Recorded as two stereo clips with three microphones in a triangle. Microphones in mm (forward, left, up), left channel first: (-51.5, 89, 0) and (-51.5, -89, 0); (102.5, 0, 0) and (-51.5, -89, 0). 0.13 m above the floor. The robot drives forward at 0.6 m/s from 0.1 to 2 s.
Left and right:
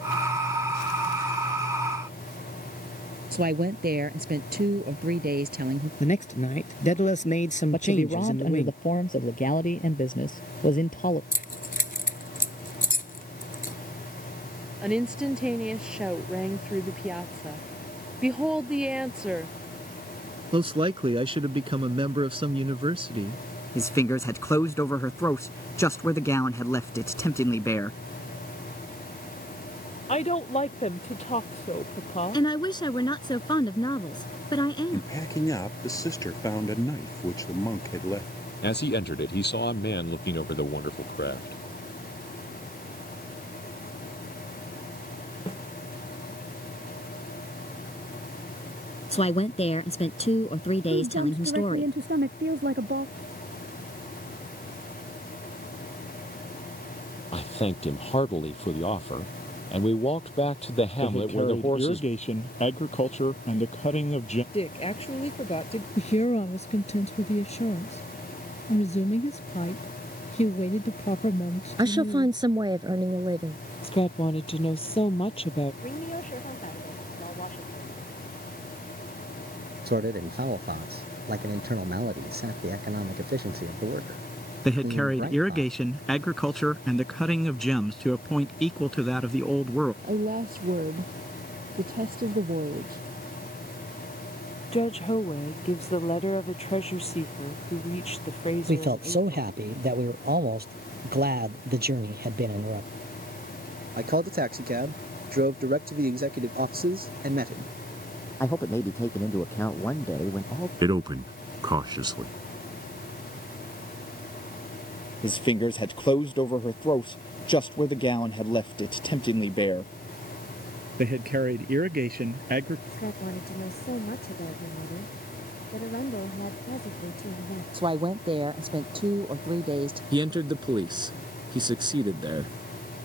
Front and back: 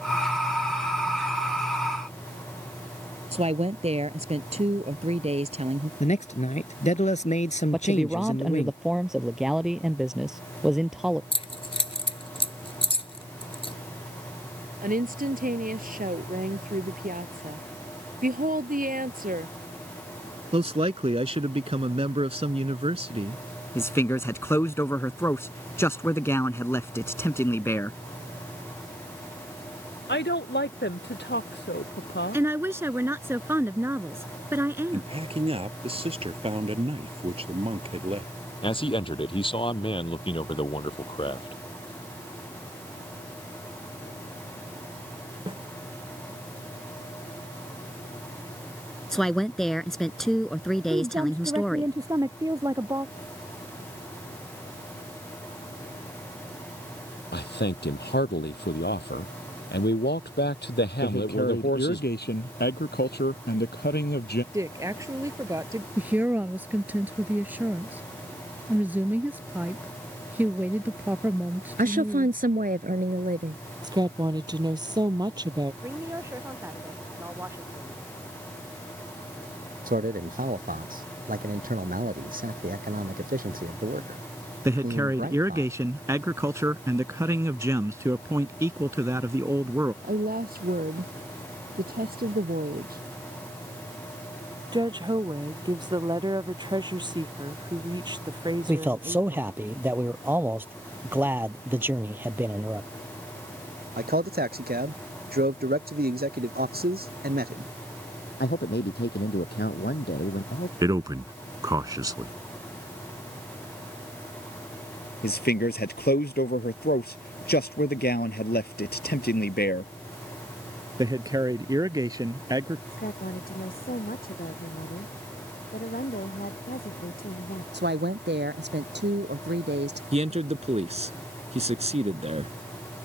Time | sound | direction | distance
3.3 | a woman speaking | 100° right | ?
6.0 | a man speaking | 60° left | ?
7.7 | a man speaking | 125° left | ?
11.3 | keys jangling | 80° left | ?
14.8 | a woman speaking | 175° right | ?
20.5 | a man speaking | 125° right | ?
23.8 | a man speaking | 65° left | ?
30.1 | a woman speaking | 40° left | ?
32.3 | a woman speaking | 140° left | ?
34.9 | a man speaking | 160° left | ?
38.6 | a man speaking | 90° left | ?
45.5 | a snare drum | 150° left | ?
49.1 | a woman speaking | 115° left | ?
50.9 | a woman speaking | 80° right | ?
57.3 | a man speaking | 40° left | ?
61.0 | a man speaking | 45° left | ?
64.5 | a woman speaking | 140° left | ?
66.0 | a woman speaking | 130° left | ?
71.8 | a woman speaking | 150° right | ?
73.8 | a woman speaking | 145° left | ?
75.8 | a woman speaking | 135° left | ?
79.9 | a man speaking | 115° right | ?
84.7 | a man speaking | 175° left | ?
90.0 | a woman speaking | 120° right | ?
94.7 | a woman speaking | 145° left | ?
98.7 | a man speaking | 70° right | ?
104.0 | a man speaking | 120° right | ?
108.4 | a man speaking | 15° left | ?
110.8 | a man speaking | 110° right | ?
115.2 | a man speaking | 30° left | ?
121.0 | a man speaking | 85° right | ?
122.9 | a woman speaking | 65° left | ?
127.7 | a woman speaking | 150° right | ?
130.1 | a man speaking | 135° right | ?